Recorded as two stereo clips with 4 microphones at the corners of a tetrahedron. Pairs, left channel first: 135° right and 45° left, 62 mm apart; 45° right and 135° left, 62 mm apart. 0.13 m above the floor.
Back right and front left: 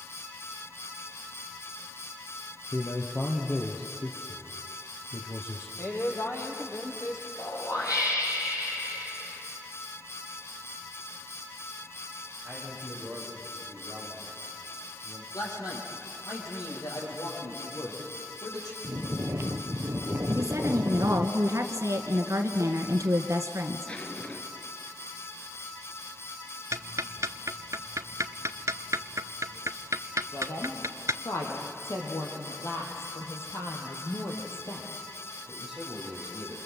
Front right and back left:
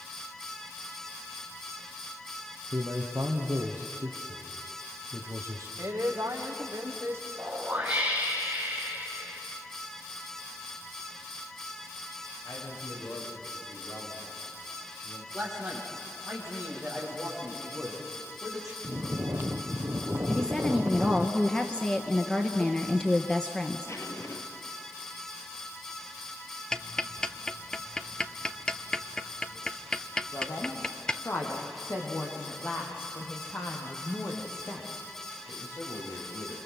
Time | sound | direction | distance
2.7 | a man speaking | straight behind | 3 m
5.8 | a man speaking | 175° right | 4.5 m
7.4 | a whoosh | 155° right | 6 m
12.4 | a man speaking | 35° right | 9.5 m
15.3 | a man speaking | 130° right | 7.5 m
18.8 | snoring | 85° left | 0.9 m
20.3 | a woman speaking | 30° left | 1.7 m
23.9 | a zipper | 65° right | 2.5 m
26.7 | ticking | 30° left | 0.7 m
30.3 | a woman speaking | 95° right | 4 m
35.5 | a man speaking | 40° right | 5.5 m